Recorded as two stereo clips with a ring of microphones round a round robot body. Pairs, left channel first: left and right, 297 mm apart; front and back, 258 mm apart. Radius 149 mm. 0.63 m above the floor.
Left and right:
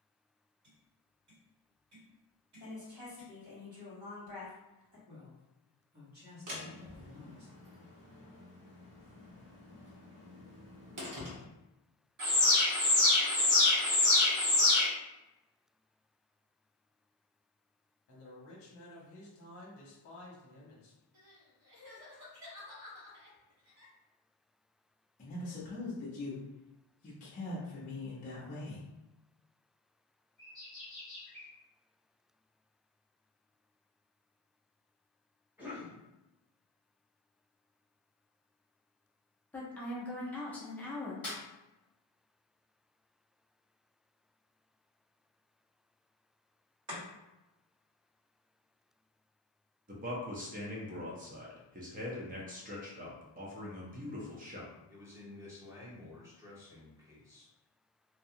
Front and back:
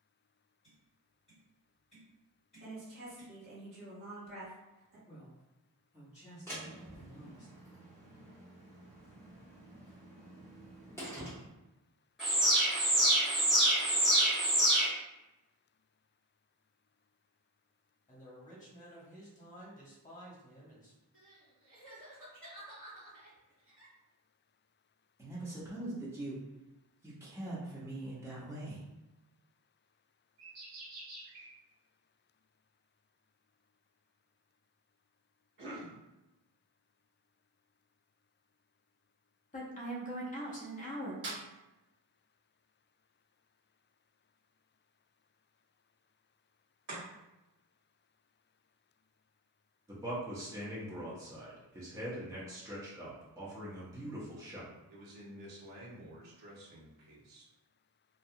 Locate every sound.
0.6 s tapping: 90° right, 1.9 m
2.6 s a woman speaking: 130° right, 1.8 m
5.1 s a man speaking: 55° right, 1.4 m
6.5 s a door slam: 80° right, 0.8 m
12.2 s an alarm: 90° right, 1.1 m
18.1 s a man speaking: 55° left, 1.1 m
21.1 s crying: 100° right, 1.2 m
25.2 s a man speaking: 110° left, 0.6 m
30.4 s a bird: 155° right, 1.1 m
35.6 s a cough: 170° right, 1.1 m
39.5 s a woman speaking: 10° left, 0.6 m
41.2 s a snare drum: 175° left, 1.3 m
46.9 s chopping: 125° right, 1.7 m
49.9 s a man speaking: 115° right, 0.6 m
54.9 s a man speaking: 170° right, 1.0 m